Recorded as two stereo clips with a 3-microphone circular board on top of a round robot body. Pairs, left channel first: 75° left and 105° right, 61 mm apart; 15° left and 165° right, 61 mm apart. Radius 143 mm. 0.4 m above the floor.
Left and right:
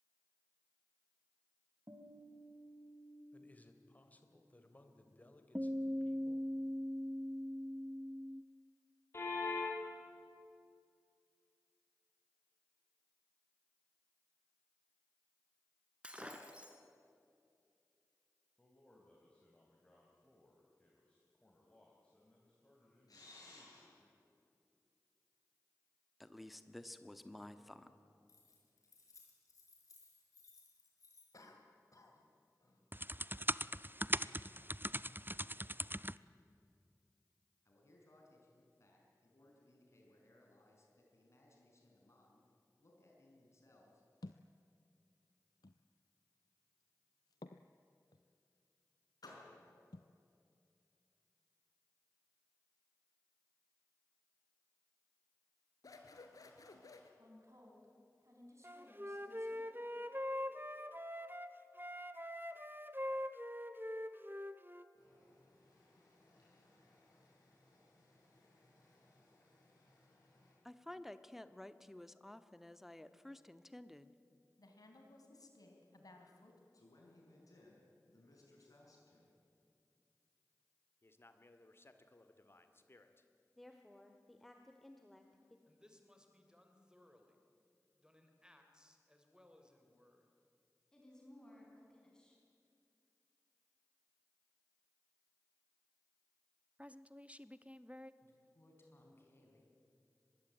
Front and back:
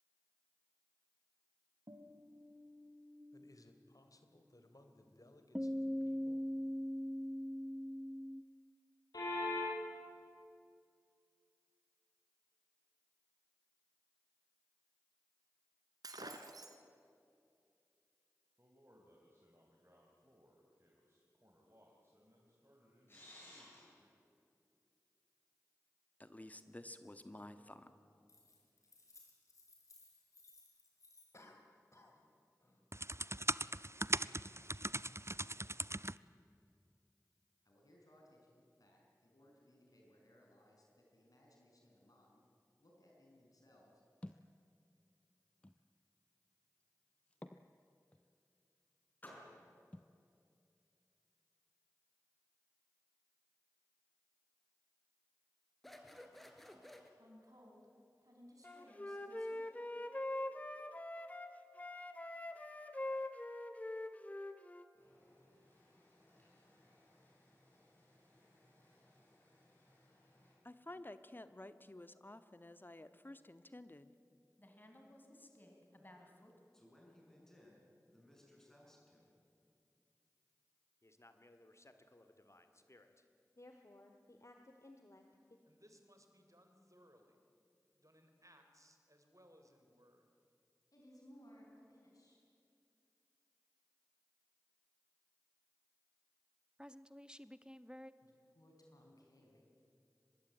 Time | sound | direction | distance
1.9 | a guitar | 145° right | 2 m
3.3 | a man speaking | 10° left | 2.5 m
5.5 | a guitar | 105° right | 1.2 m
9.1 | a car horn | 30° left | 7 m
16.0 | breaking glass | straight behind | 1.3 m
18.6 | a man speaking | 150° left | 3 m
23.1 | a camera shutter | 65° left | 8.5 m
26.2 | a man speaking | 20° right | 1.4 m
28.3 | keys jangling | 50° left | 5.5 m
31.3 | a cough | 55° left | 4 m
32.9 | typing on a keyboard | 145° right | 0.5 m
37.6 | a man speaking | 35° left | 5 m
44.2 | a thud | 85° left | 0.6 m
49.2 | a door slam | 75° left | 4.5 m
55.8 | scissors | 105° left | 1.7 m
57.2 | a woman speaking | 145° right | 5.5 m
58.6 | a flute | 50° right | 1.1 m
65.0 | boiling | 70° left | 9 m
70.7 | a woman speaking | 20° right | 1.1 m
74.6 | a woman speaking | 75° left | 3.5 m
76.7 | a man speaking | 100° left | 7 m
81.0 | a man speaking | 40° left | 2 m
83.6 | a woman speaking | 15° right | 1.5 m
85.7 | a man speaking | straight behind | 3 m
90.9 | a woman speaking | 5° right | 5 m
96.8 | a woman speaking | 115° right | 1.0 m
98.2 | a woman speaking | 25° left | 5 m